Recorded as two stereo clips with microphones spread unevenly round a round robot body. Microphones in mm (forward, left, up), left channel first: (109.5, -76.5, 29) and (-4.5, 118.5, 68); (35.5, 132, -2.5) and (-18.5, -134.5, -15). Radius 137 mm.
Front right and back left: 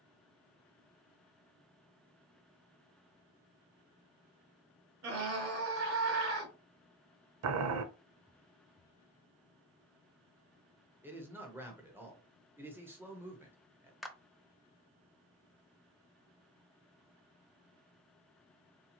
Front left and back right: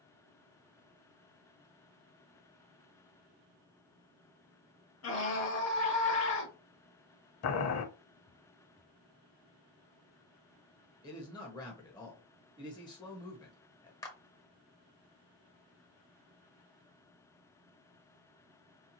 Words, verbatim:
It is not rapid at all. It is a slow movement.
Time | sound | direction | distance
5.0 | a scream | 105° left | 3 m
7.4 | boiling | 115° left | 0.5 m
11.0 | a man speaking | 30° left | 1.0 m
14.0 | a clap | 10° left | 0.7 m